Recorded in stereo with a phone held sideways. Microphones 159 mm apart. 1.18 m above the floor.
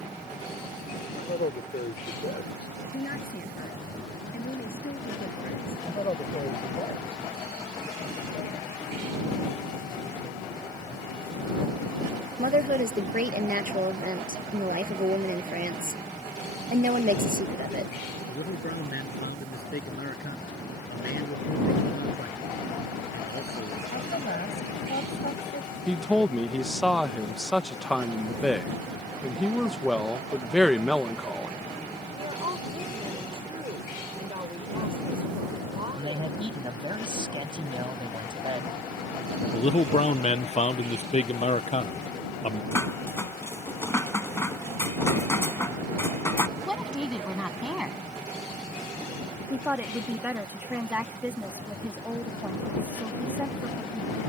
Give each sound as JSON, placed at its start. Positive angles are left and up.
{"t": 1.2, "sound": "a man speaking", "side_deg": 85}
{"t": 2.9, "sound": "a woman speaking", "side_deg": 70}
{"t": 5.9, "sound": "a man speaking", "side_deg": 40}
{"t": 12.4, "sound": "a woman speaking", "side_deg": -60}
{"t": 18.3, "sound": "a man speaking", "side_deg": 85}
{"t": 23.9, "sound": "a woman speaking", "side_deg": 85}
{"t": 25.9, "sound": "a man speaking", "side_deg": 0}
{"t": 32.1, "sound": "a woman speaking", "side_deg": -35}
{"t": 36.0, "sound": "a man speaking", "side_deg": -30}
{"t": 39.5, "sound": "a man speaking", "side_deg": 45}
{"t": 42.7, "sound": "dishes clattering", "side_deg": 15}
{"t": 46.6, "sound": "a woman speaking", "side_deg": -5}
{"t": 49.5, "sound": "a woman speaking", "side_deg": -10}